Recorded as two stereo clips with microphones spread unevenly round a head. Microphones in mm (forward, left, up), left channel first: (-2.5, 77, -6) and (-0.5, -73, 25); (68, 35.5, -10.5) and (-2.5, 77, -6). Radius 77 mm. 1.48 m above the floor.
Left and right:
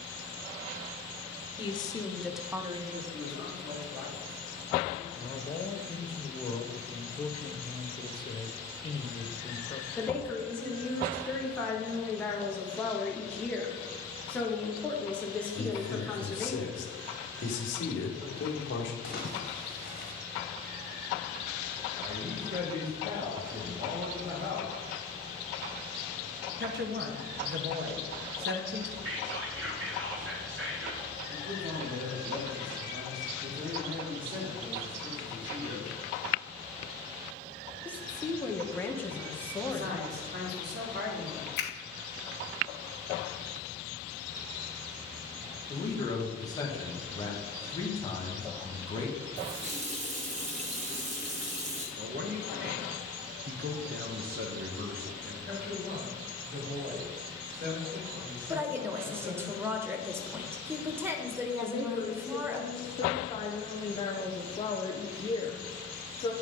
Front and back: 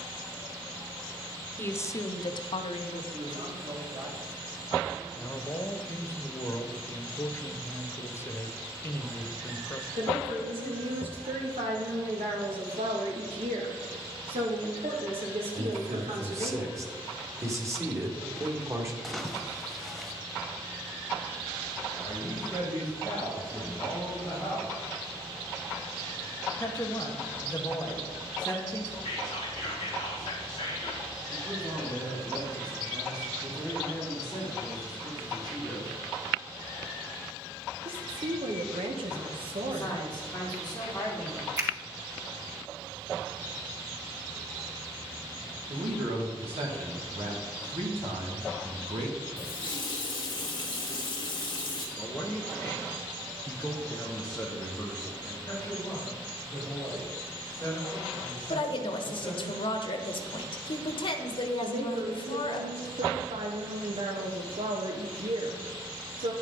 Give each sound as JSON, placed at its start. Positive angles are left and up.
{"t": 1.6, "sound": "a woman speaking", "azimuth_deg": 35, "distance_m": 1.0}
{"t": 3.1, "sound": "a man speaking", "azimuth_deg": -170, "distance_m": 2.5}
{"t": 5.2, "sound": "a man speaking", "azimuth_deg": 30, "distance_m": 1.0}
{"t": 10.0, "sound": "a woman speaking", "azimuth_deg": 175, "distance_m": 1.9}
{"t": 15.5, "sound": "a man speaking", "azimuth_deg": 95, "distance_m": 1.9}
{"t": 19.0, "sound": "a splash", "azimuth_deg": 60, "distance_m": 1.3}
{"t": 21.9, "sound": "a man speaking", "azimuth_deg": -130, "distance_m": 4.0}
{"t": 26.6, "sound": "a woman speaking", "azimuth_deg": -105, "distance_m": 1.5}
{"t": 29.0, "sound": "whispering", "azimuth_deg": -80, "distance_m": 1.0}
{"t": 31.3, "sound": "a man speaking", "azimuth_deg": -125, "distance_m": 3.5}
{"t": 37.9, "sound": "a woman speaking", "azimuth_deg": 170, "distance_m": 1.0}
{"t": 39.7, "sound": "a woman speaking", "azimuth_deg": -115, "distance_m": 3.5}
{"t": 41.6, "sound": "a finger snap", "azimuth_deg": 105, "distance_m": 3.0}
{"t": 45.7, "sound": "a man speaking", "azimuth_deg": 155, "distance_m": 2.0}
{"t": 49.4, "sound": "a running tap", "azimuth_deg": -60, "distance_m": 1.3}
{"t": 52.0, "sound": "a man speaking", "azimuth_deg": -115, "distance_m": 1.2}
{"t": 55.5, "sound": "a woman speaking", "azimuth_deg": -115, "distance_m": 4.0}
{"t": 58.5, "sound": "a woman speaking", "azimuth_deg": -15, "distance_m": 1.2}
{"t": 61.6, "sound": "a woman speaking", "azimuth_deg": 150, "distance_m": 1.0}